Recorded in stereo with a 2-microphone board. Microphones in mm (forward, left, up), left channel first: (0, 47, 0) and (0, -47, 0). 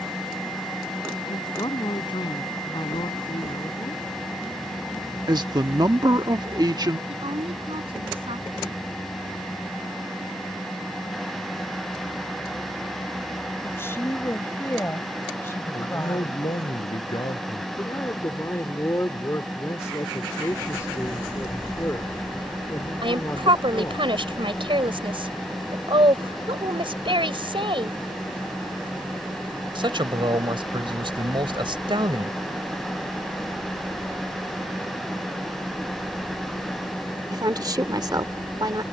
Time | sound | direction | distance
1.3 | a woman speaking | 50° left (ahead or behind) | ?
5.3 | a man speaking | 50° right (ahead or behind) | ?
7.1 | a woman speaking | 75° right (ahead or behind) | ?
13.6 | a woman speaking | 25° left (ahead or behind) | ?
15.7 | a man speaking | 55° left (ahead or behind) | ?
17.8 | a man speaking | 30° left (ahead or behind) | ?
23.0 | a woman speaking | 65° right (ahead or behind) | ?
29.8 | a man speaking | 65° right (ahead or behind) | ?
37.3 | a woman speaking | 50° right (ahead or behind) | ?